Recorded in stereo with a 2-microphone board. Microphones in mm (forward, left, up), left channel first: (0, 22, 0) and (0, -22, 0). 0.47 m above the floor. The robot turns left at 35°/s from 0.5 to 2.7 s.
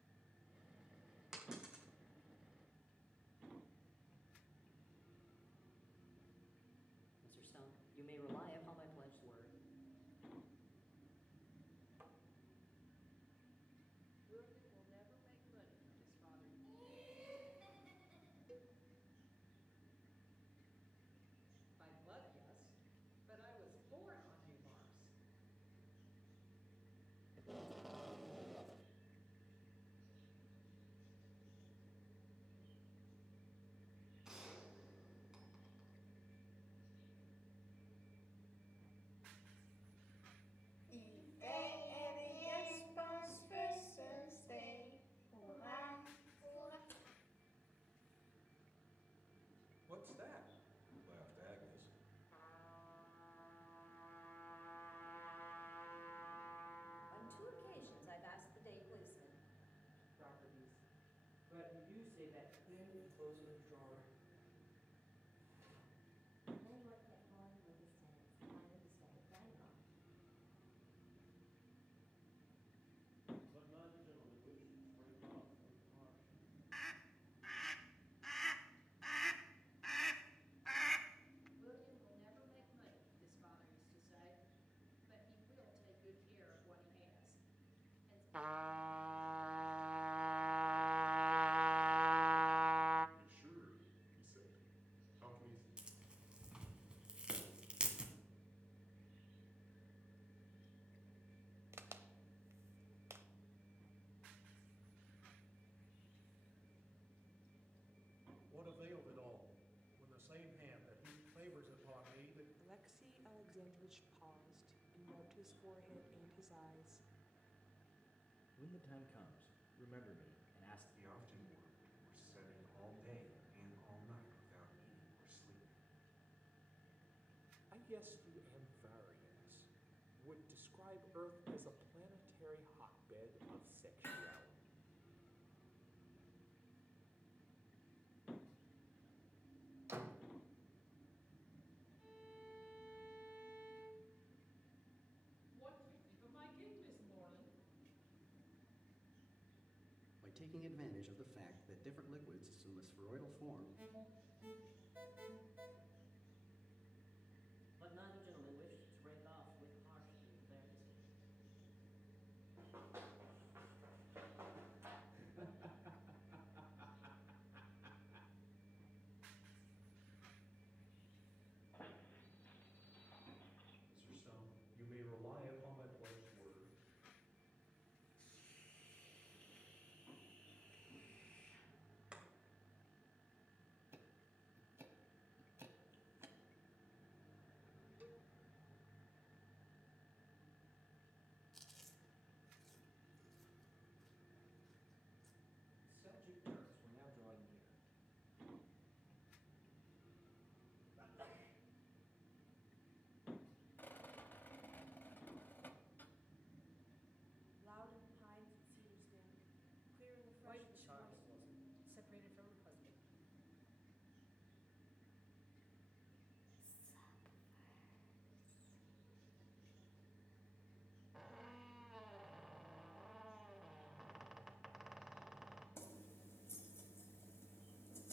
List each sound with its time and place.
1.3 s a dropped coin: 10° right (ahead or behind), 3 m; by 1.8 s 30° right (ahead or behind), 3 m
7.2 s a man speaking: 40° left (ahead or behind), 1.6 m
12.0 s tapping: 55° right (ahead or behind), 2.5 m
14.3 s a woman speaking: 25° right (ahead or behind), 1.6 m
16.6 s laughter: 20° right (ahead or behind), 3.5 m
18.5 s a cowbell: 20° right (ahead or behind), 1.4 m
21.8 s a woman speaking: 30° right (ahead or behind), 5.5 m
27.4 s tape being pulled: centre (ahead or behind), 0.6 m
34.2 s a gunshot: 15° right (ahead or behind), 3 m
40.9 s singing: 70° left (ahead or behind), 1.1 m
46.9 s tearing paper: 55° left (ahead or behind), 2 m
49.9 s a man speaking: 55° right (ahead or behind), 2.5 m
52.3 s a trumpet: 55° left (ahead or behind), 2 m
57.1 s a woman speaking: 55° left (ahead or behind), 2 m
60.2 s a man speaking: 75° right (ahead or behind), 5 m
62.7 s a drawer: 75° right (ahead or behind), 6 m
66.6 s a woman speaking: 65° right (ahead or behind), 3.5 m
73.5 s a man speaking: 30° right (ahead or behind), 2.5 m
76.7 s a scream: 10° left (ahead or behind), 0.9 m
81.6 s a woman speaking: 15° right (ahead or behind), 4.5 m
88.3 s a trumpet: 25° right (ahead or behind), 0.5 m
93.2 s a man speaking: 45° right (ahead or behind), 4.5 m
95.8 s tearing paper: 20° right (ahead or behind), 1.9 m
101.7 s a crack: 75° right (ahead or behind), 0.9 m
108.5 s a man speaking: 60° right (ahead or behind), 2.5 m
112.6 s a woman speaking: 10° right (ahead or behind), 1.2 m
118.6 s a man speaking: 35° left (ahead or behind), 1.0 m
121.0 s a man speaking: 40° right (ahead or behind), 5 m
127.7 s a man speaking: 50° right (ahead or behind), 1.0 m
134.0 s hammering: 55° left (ahead or behind), 2.5 m
139.9 s a door slam: 65° right (ahead or behind), 1.5 m
142.0 s a violin: 25° right (ahead or behind), 3 m
145.5 s a woman speaking: 20° left (ahead or behind), 5.5 m
150.2 s a man speaking: 15° right (ahead or behind), 1.4 m
153.8 s an alarm: 45° right (ahead or behind), 4.5 m
157.8 s a man speaking: 60° right (ahead or behind), 5 m
162.6 s running footsteps: 75° right (ahead or behind), 4.5 m; by 165.0 s 70° right (ahead or behind), 7 m
165.1 s laughter: 75° right (ahead or behind), 6.5 m
171.7 s a squeak: 45° left (ahead or behind), 2.5 m
173.9 s a man speaking: 25° right (ahead or behind), 7.5 m
178.2 s a hiss: 25° left (ahead or behind), 4 m
182.1 s chopping: 25° right (ahead or behind), 1.9 m
183.9 s ticking: 65° right (ahead or behind), 1.2 m
188.0 s a cowbell: 40° right (ahead or behind), 0.9 m
191.5 s chewing: 5° left (ahead or behind), 1.1 m
195.9 s a man speaking: 45° right (ahead or behind), 3 m
201.0 s a sneeze: 65° right (ahead or behind), 2.0 m
203.8 s a rattle: 50° left (ahead or behind), 1.0 m
207.6 s a woman speaking: 45° right (ahead or behind), 2.5 m
210.4 s a man speaking: 45° right (ahead or behind), 1.9 m
216.6 s whispering: 25° left (ahead or behind), 2.5 m
221.1 s a squeak: 5° right (ahead or behind), 1.0 m
225.8 s keys jangling: 65° left (ahead or behind), 1.8 m